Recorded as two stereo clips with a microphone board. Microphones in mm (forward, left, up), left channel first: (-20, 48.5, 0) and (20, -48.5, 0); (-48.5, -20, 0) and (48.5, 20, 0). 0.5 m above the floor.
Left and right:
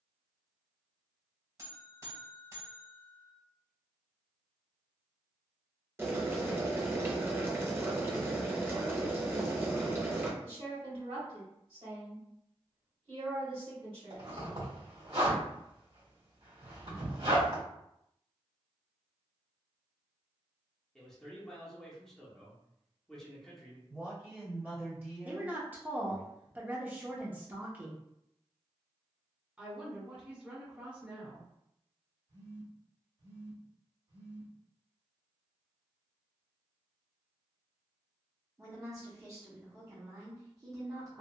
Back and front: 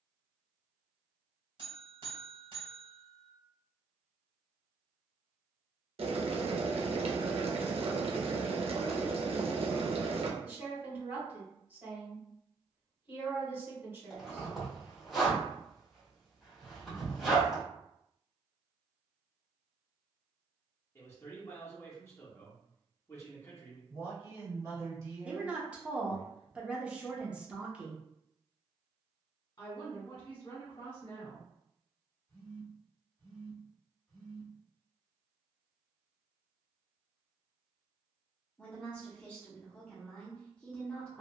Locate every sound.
1.6 s a buzzer: 10° right, 1.2 m
6.0 s boiling: straight ahead, 0.6 m
10.4 s a woman speaking: 45° right, 1.9 m
14.1 s a zipper: 65° right, 1.5 m
20.9 s a man speaking: 170° right, 0.8 m
23.9 s a man speaking: 5° right, 1.7 m
25.2 s a woman speaking: 30° right, 0.7 m
29.6 s a woman speaking: 135° right, 1.2 m
32.3 s a phone buzzing: 90° right, 1.8 m
38.6 s a woman speaking: 90° right, 0.8 m